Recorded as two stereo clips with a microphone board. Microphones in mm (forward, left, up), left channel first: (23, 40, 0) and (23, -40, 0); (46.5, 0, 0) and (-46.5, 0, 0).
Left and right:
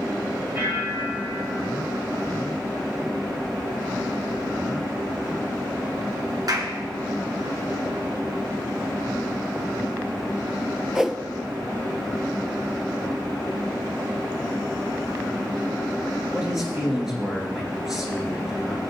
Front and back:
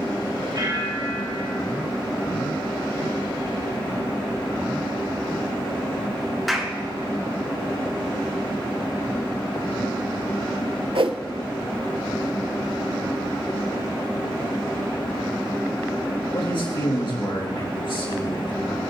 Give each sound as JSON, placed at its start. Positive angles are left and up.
{"t": 0.6, "sound": "a bell", "azimuth_deg": -145, "distance_m": 4.0}
{"t": 6.5, "sound": "a clap", "azimuth_deg": -90, "distance_m": 1.9}
{"t": 10.9, "sound": "a whoosh", "azimuth_deg": -175, "distance_m": 0.6}
{"t": 16.3, "sound": "a man speaking", "azimuth_deg": -10, "distance_m": 3.0}